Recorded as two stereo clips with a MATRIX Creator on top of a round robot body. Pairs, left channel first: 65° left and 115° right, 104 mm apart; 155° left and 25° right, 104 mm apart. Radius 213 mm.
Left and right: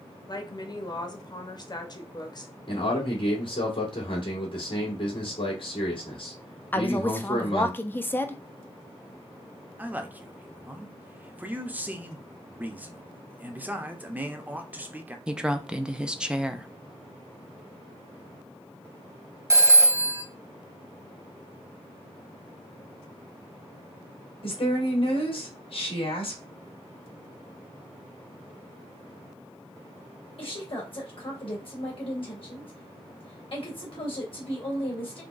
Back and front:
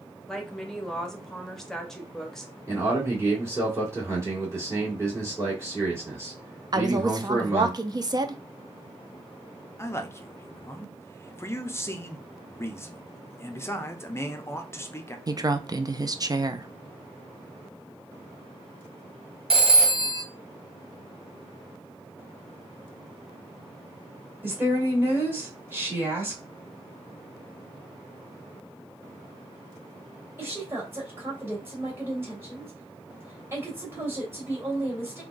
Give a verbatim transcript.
like many laws upon our statute books. In autumn he gave himself up to hunting with the same business-like seriousness. I was always fond of walking, he said. I like you, he went on, for you seem reasonable. And besides, a man ought to speak out. He dropped into his chair. Is there any news? She asked. If she felt such confidence in my good intentions, and could suppose it to be only a mistake,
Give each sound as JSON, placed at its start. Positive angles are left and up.
{"t": 0.3, "sound": "a woman speaking", "azimuth_deg": 75, "distance_m": 1.2}
{"t": 2.7, "sound": "a man speaking", "azimuth_deg": 40, "distance_m": 2.0}
{"t": 6.7, "sound": "a woman speaking", "azimuth_deg": 5, "distance_m": 0.9}
{"t": 9.8, "sound": "a man speaking", "azimuth_deg": -170, "distance_m": 0.9}
{"t": 15.3, "sound": "a woman speaking", "azimuth_deg": -35, "distance_m": 0.8}
{"t": 19.5, "sound": "a phone ringing", "azimuth_deg": -50, "distance_m": 1.4}
{"t": 24.4, "sound": "a woman speaking", "azimuth_deg": 45, "distance_m": 2.5}
{"t": 30.4, "sound": "a woman speaking", "azimuth_deg": 45, "distance_m": 2.5}